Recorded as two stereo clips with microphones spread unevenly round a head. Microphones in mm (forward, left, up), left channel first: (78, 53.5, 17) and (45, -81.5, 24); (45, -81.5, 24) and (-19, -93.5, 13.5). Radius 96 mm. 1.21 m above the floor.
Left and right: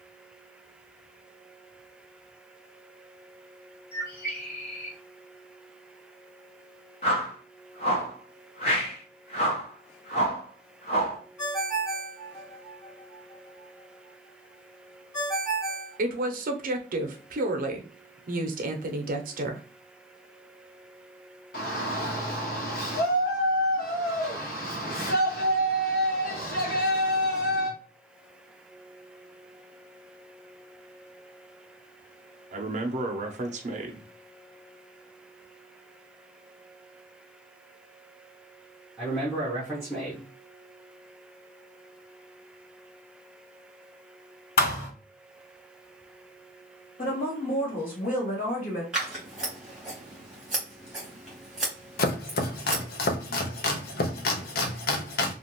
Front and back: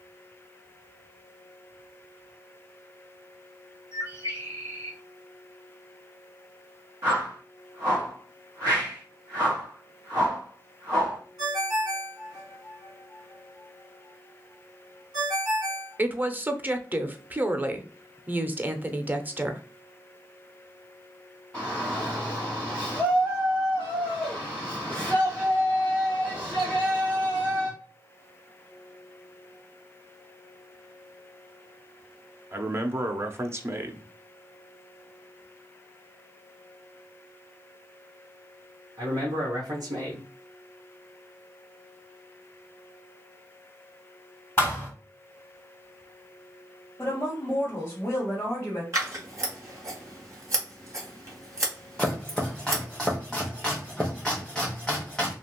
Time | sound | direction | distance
3.9 | a bird | 80° left | 1.6 m
7.0 | a whoosh | 130° left | 0.8 m
11.4 | a ringtone | 155° left | 1.5 m
16.0 | a woman speaking | 110° right | 0.7 m
21.5 | a shout | 95° left | 1.3 m
32.5 | a man speaking | 140° right | 0.7 m
39.0 | a man speaking | 165° left | 0.7 m
44.6 | a thud | 85° left | 1.8 m
47.0 | a woman speaking | 90° left | 1.7 m
48.9 | scissors | 170° left | 1.2 m
52.0 | chopping | 90° left | 0.5 m